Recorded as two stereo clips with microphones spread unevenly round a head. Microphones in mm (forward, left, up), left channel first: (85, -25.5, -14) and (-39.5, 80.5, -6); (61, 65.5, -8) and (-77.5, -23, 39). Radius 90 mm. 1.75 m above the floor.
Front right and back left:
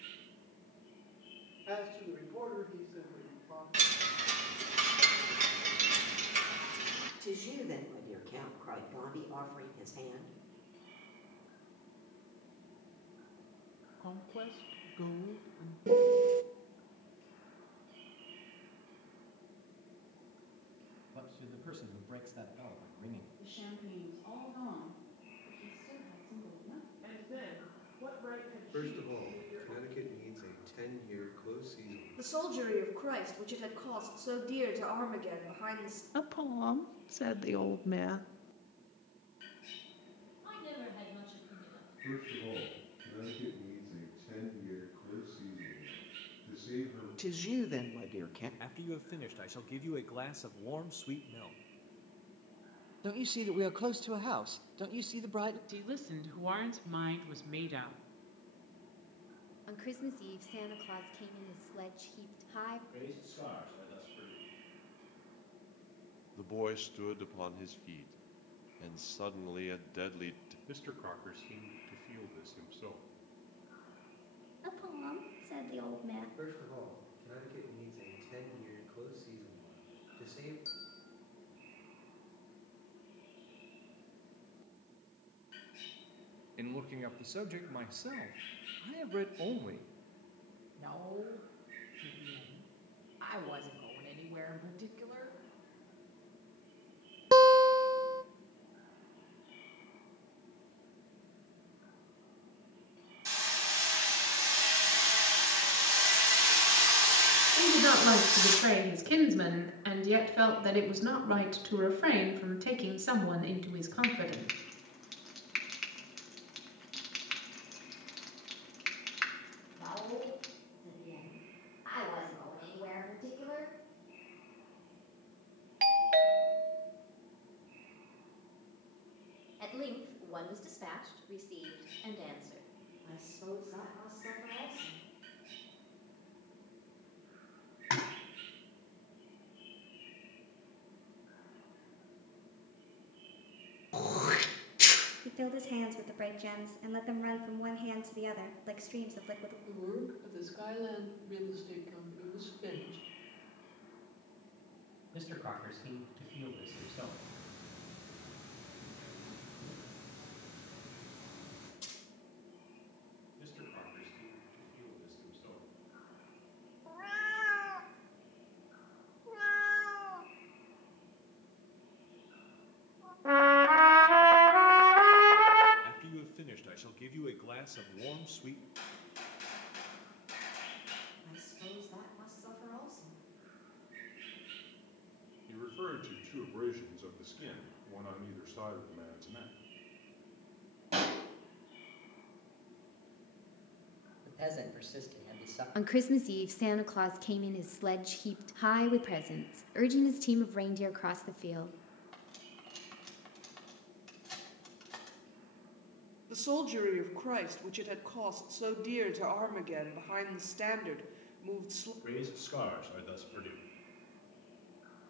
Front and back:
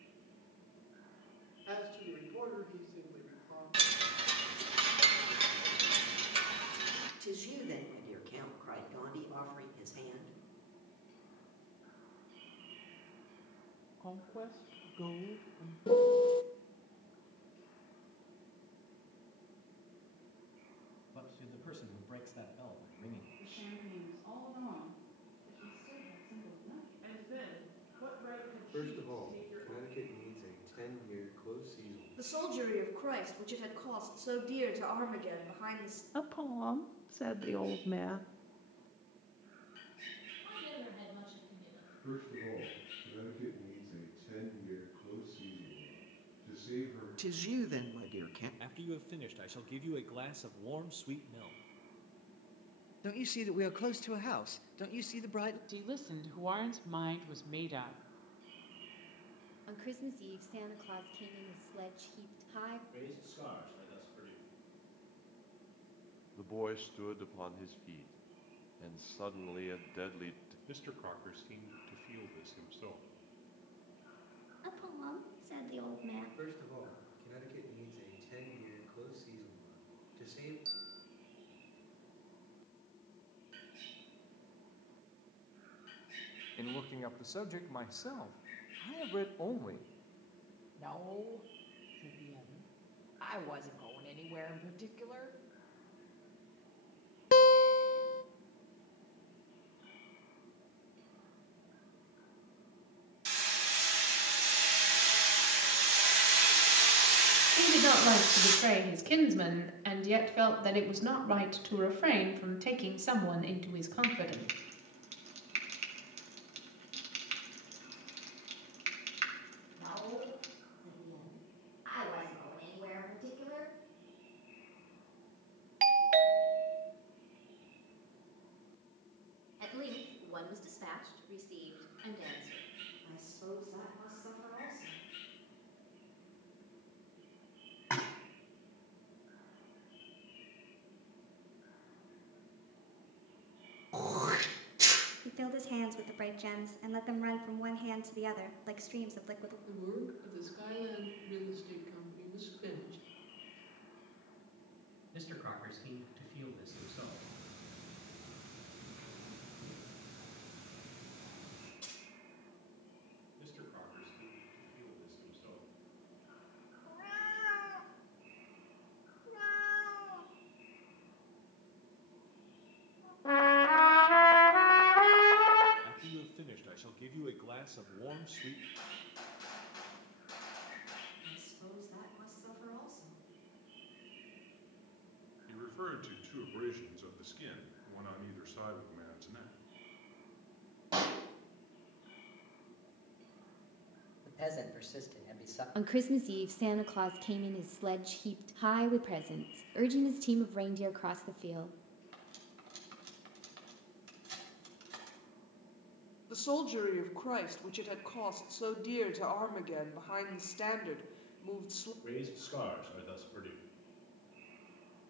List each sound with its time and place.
1.7 s a man speaking: 145° right, 5.5 m
3.7 s a chime: 175° left, 1.4 m
7.2 s a woman speaking: 145° right, 4.5 m
14.0 s a woman speaking: 50° right, 0.9 m
15.9 s a piano: 95° left, 0.7 m
21.1 s a man speaking: 90° left, 2.0 m
23.4 s a woman speaking: 100° right, 4.5 m
27.0 s a woman speaking: 150° right, 4.5 m
28.7 s a man speaking: 50° right, 4 m
32.2 s a woman speaking: 165° right, 3 m
36.1 s a woman speaking: 60° right, 0.6 m
40.4 s a woman speaking: 105° right, 9 m
42.0 s a man speaking: 115° right, 8.5 m
47.2 s a woman speaking: 130° right, 1.0 m
48.6 s a man speaking: 115° right, 0.8 m
53.0 s a man speaking: 80° left, 0.6 m
55.7 s a woman speaking: 150° left, 1.0 m
59.7 s a woman speaking: 95° right, 1.1 m
62.9 s a man speaking: 100° right, 9.5 m
66.4 s a man speaking: 65° right, 0.6 m
70.7 s a man speaking: straight behind, 1.7 m
74.6 s a woman speaking: 170° right, 3 m
76.4 s a man speaking: 150° right, 7.5 m
80.7 s a bell: 120° right, 1.0 m
86.6 s a man speaking: 105° left, 1.1 m
90.8 s a woman speaking: 125° left, 1.4 m
97.3 s a guitar: 80° left, 0.6 m
103.2 s hammering: 150° right, 4 m
107.6 s a woman speaking: 165° left, 3 m
114.0 s frying: 135° right, 1.5 m
119.8 s a woman speaking: 120° right, 4.5 m
125.8 s a doorbell: 170° left, 0.8 m
129.6 s a woman speaking: 130° right, 4 m
133.0 s a woman speaking: 145° right, 5 m
137.9 s a splash: 50° right, 5 m
143.9 s throat clearing: 80° right, 1.5 m
145.2 s a woman speaking: 170° right, 1.3 m
149.7 s a woman speaking: 155° right, 6 m
155.1 s a man speaking: 150° right, 8.5 m
156.7 s ticking: 120° right, 4.5 m
161.8 s a dropped coin: 55° right, 8.5 m
163.4 s a man speaking: 95° right, 9.5 m
166.9 s a cat meowing: 60° left, 1.2 m
173.2 s a trumpet: 110° left, 1.1 m
175.8 s a man speaking: 90° right, 1.4 m
178.8 s a gunshot: 45° right, 2 m
181.2 s a woman speaking: 125° right, 8 m
185.5 s a man speaking: 150° right, 2.5 m
190.9 s a pop: 175° left, 2 m
194.2 s a man speaking: 105° left, 2.5 m
195.8 s a woman speaking: 85° right, 0.7 m
202.1 s cutlery clinking: 130° right, 2.5 m
206.3 s a woman speaking: 95° left, 1.4 m
212.0 s a man speaking: 35° right, 3 m